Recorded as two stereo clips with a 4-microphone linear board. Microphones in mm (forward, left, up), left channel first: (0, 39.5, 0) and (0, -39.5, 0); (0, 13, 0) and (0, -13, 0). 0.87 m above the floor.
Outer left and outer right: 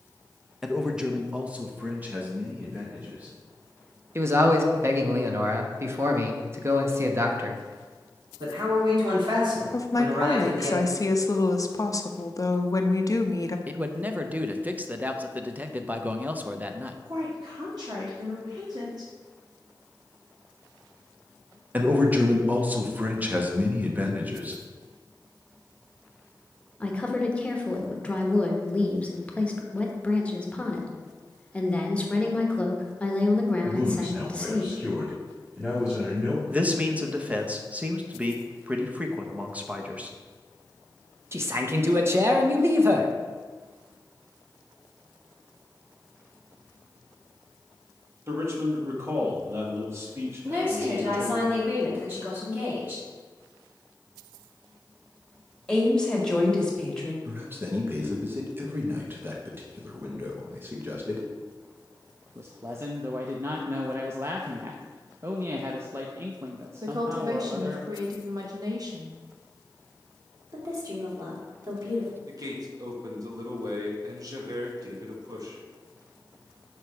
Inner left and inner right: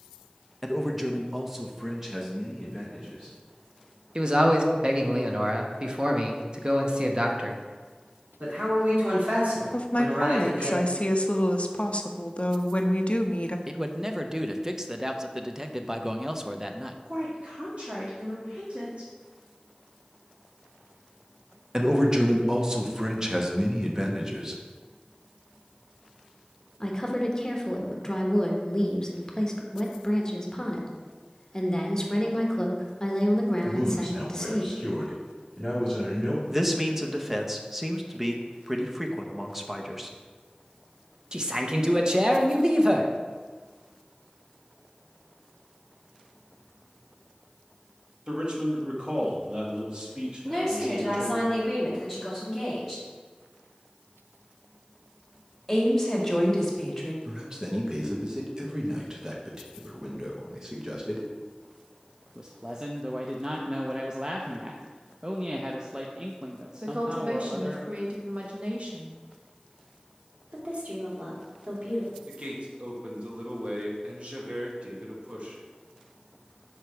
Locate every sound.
0.6 s a man speaking: centre (ahead or behind), 0.7 m; by 3.4 s 20° right (ahead or behind), 1.3 m
4.2 s a man speaking: 30° right (ahead or behind), 0.9 m
8.4 s a man speaking: 70° right (ahead or behind), 2.5 m
9.7 s a woman speaking: 45° left (ahead or behind), 0.6 m
13.7 s a man speaking: 20° right (ahead or behind), 0.5 m
17.1 s a woman speaking: 55° right (ahead or behind), 1.3 m
21.7 s a man speaking: 20° right (ahead or behind), 0.9 m
26.8 s a woman speaking: 15° left (ahead or behind), 1.1 m
33.6 s a man speaking: 15° right (ahead or behind), 1.7 m
36.5 s a man speaking: 15° right (ahead or behind), 0.7 m
41.3 s a man speaking: 30° right (ahead or behind), 0.7 m
48.3 s a man speaking: 35° right (ahead or behind), 1.6 m
50.4 s a woman speaking: 25° right (ahead or behind), 2 m
55.7 s a woman speaking: 10° left (ahead or behind), 1.6 m
57.2 s a man speaking: 25° right (ahead or behind), 1.0 m
62.4 s a man speaking: 30° right (ahead or behind), 0.5 m
66.8 s a woman speaking: 50° right (ahead or behind), 0.9 m
70.5 s a woman speaking: 50° right (ahead or behind), 2.5 m
72.3 s a man speaking: 50° right (ahead or behind), 1.3 m